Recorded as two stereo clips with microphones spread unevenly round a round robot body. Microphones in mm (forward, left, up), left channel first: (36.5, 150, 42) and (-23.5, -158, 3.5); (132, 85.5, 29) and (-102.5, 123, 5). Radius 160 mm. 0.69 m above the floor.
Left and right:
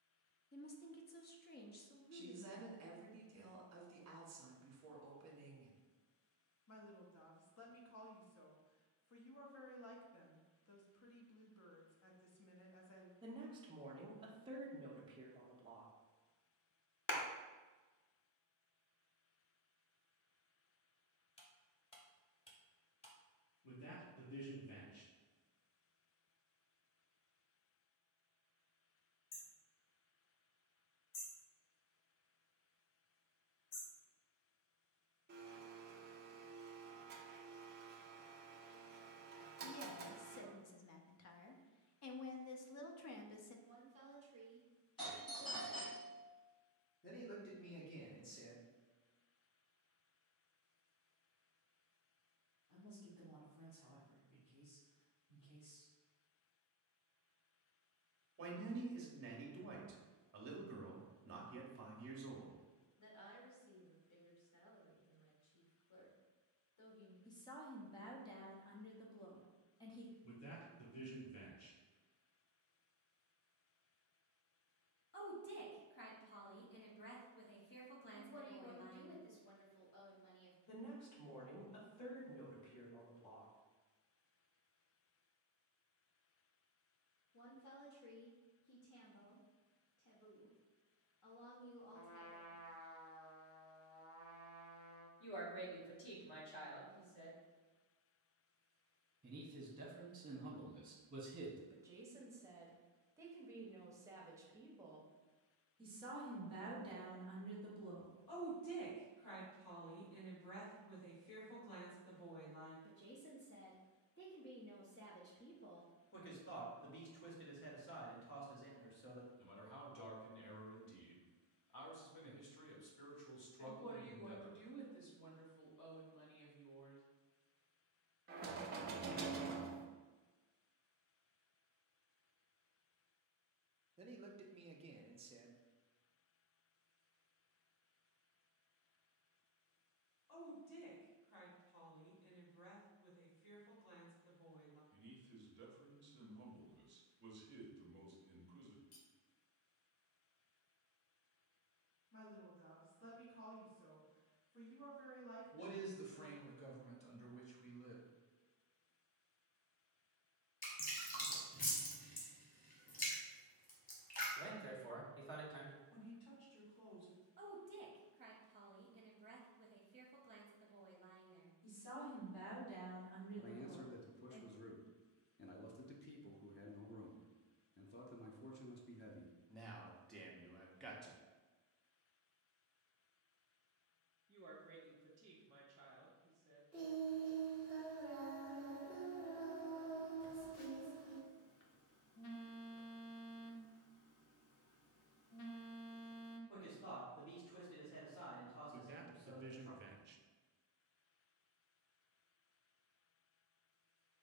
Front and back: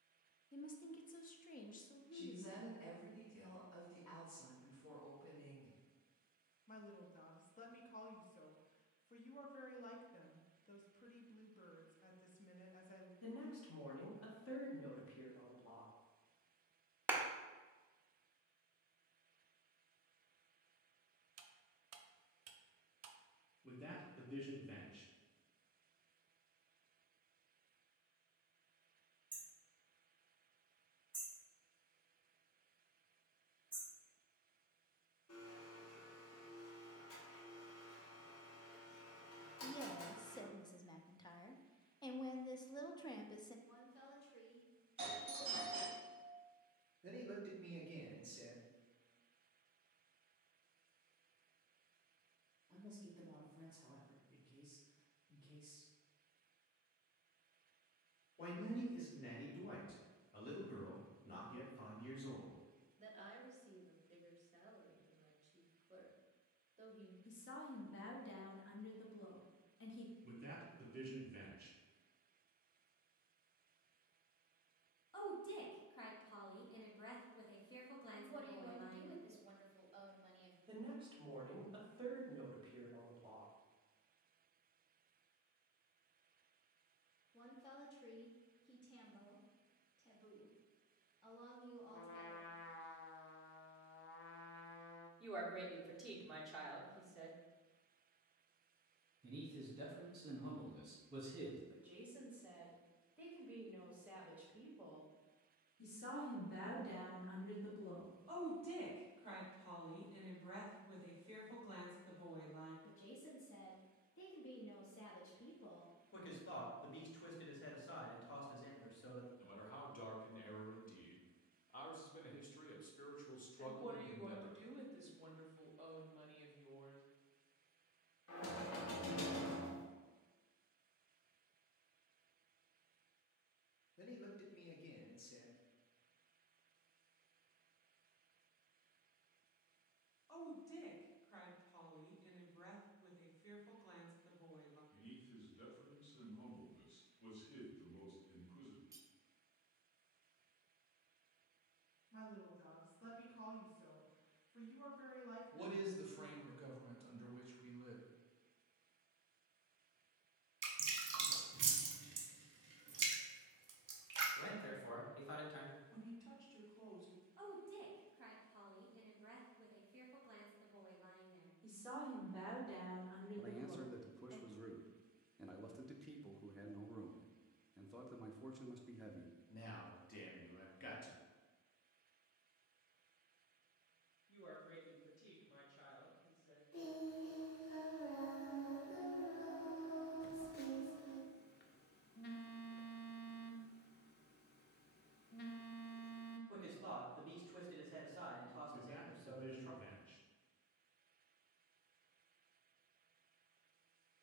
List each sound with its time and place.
0.5 s a woman speaking: 30° left, 0.5 m
2.1 s a woman speaking: 85° right, 1.5 m
6.7 s a woman speaking: 45° left, 0.8 m
13.2 s a woman speaking: 35° right, 0.9 m
17.1 s a clap: 105° left, 0.6 m
21.4 s cutlery clinking: 155° left, 0.6 m
23.6 s a man speaking: 85° left, 1.0 m
29.3 s hammering: 100° left, 1.5 m
35.3 s a blender: 45° right, 0.7 m
39.6 s a woman speaking: 65° left, 0.6 m
43.6 s a woman speaking: 35° right, 1.3 m
45.0 s a doorbell: 150° left, 1.3 m
47.0 s a man speaking: 130° left, 1.9 m
52.7 s a woman speaking: 105° left, 1.3 m
58.4 s a man speaking: 70° right, 1.3 m
63.0 s a woman speaking: 115° left, 1.2 m
67.2 s a woman speaking: straight ahead, 0.8 m
70.2 s a man speaking: 125° left, 1.4 m
75.1 s a woman speaking: 55° left, 1.1 m
78.1 s a woman speaking: 110° left, 1.7 m
80.7 s a woman speaking: 110° left, 1.7 m
87.3 s a woman speaking: 65° left, 1.1 m
91.9 s a trumpet: 30° left, 0.5 m
95.2 s a woman speaking: 85° left, 1.8 m
99.2 s a man speaking: 145° right, 0.9 m
101.7 s a woman speaking: 135° right, 0.9 m
105.8 s a woman speaking: 45° right, 1.4 m
108.3 s a woman speaking: 110° left, 1.8 m
112.8 s a woman speaking: 20° left, 0.8 m
116.1 s a man speaking: 25° left, 1.2 m
119.4 s a man speaking: 50° left, 1.2 m
123.6 s a woman speaking: 115° left, 1.6 m
128.3 s knocking: 45° right, 0.7 m
134.0 s a man speaking: 50° right, 0.6 m
140.3 s a woman speaking: 70° left, 1.6 m
144.9 s a man speaking: 70° right, 1.1 m
148.9 s cutlery clinking: 95° left, 0.9 m
152.1 s a woman speaking: 30° left, 1.5 m
155.5 s a man speaking: 145° left, 1.0 m
160.6 s dripping: 145° left, 1.0 m
164.4 s a man speaking: straight ahead, 1.2 m
165.9 s a woman speaking: 70° left, 1.9 m
167.4 s a woman speaking: 135° right, 0.8 m
171.6 s a woman speaking: 85° left, 1.9 m
173.4 s a man speaking: 95° left, 0.5 m
179.5 s a man speaking: 20° right, 0.8 m
184.3 s a woman speaking: 45° right, 0.9 m
186.7 s singing: 20° right, 1.7 m
190.2 s a phone buzzing: 40° left, 0.5 m
196.5 s a man speaking: 120° left, 1.6 m
198.7 s a man speaking: 95° right, 0.5 m